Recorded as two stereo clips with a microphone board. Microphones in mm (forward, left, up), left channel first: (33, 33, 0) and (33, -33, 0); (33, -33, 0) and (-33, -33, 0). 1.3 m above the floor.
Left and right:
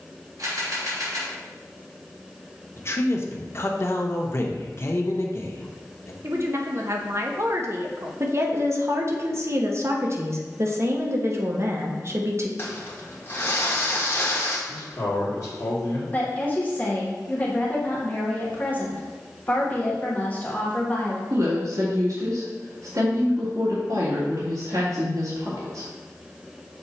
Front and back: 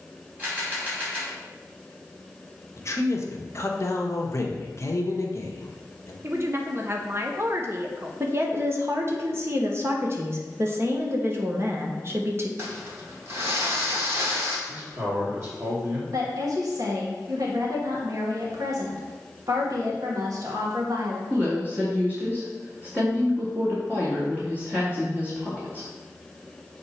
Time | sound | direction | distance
0.4 | a camera shutter | 120° right | 3 m
2.8 | a man speaking | 40° left | 0.9 m
6.2 | a woman speaking | 130° right | 0.6 m
8.2 | a woman speaking | 130° right | 1.1 m
12.6 | crumpling | 140° left | 1.5 m
14.7 | a man speaking | 135° left | 2 m
16.1 | a woman speaking | 155° left | 1.4 m
21.3 | a woman speaking | 115° right | 1.7 m